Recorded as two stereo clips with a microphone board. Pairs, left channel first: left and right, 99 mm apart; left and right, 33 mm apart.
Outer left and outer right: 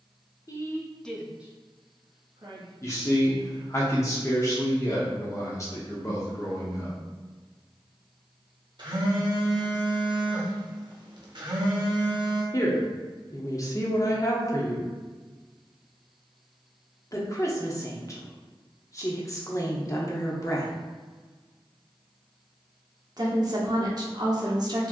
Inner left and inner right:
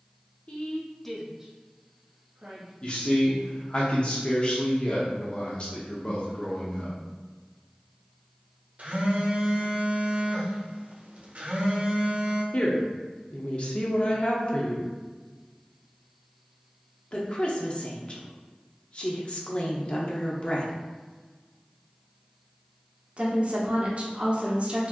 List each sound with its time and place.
0.5 s a woman speaking: 35° left (ahead or behind), 0.8 m; by 2.7 s 55° right (ahead or behind), 1.2 m
2.8 s a man speaking: 30° left (ahead or behind), 0.8 m
8.8 s a phone buzzing: 55° right (ahead or behind), 0.9 m
12.5 s a woman speaking: 35° left (ahead or behind), 0.8 m
17.1 s a woman speaking: 35° left (ahead or behind), 0.8 m
23.2 s a woman speaking: 45° right (ahead or behind), 1.0 m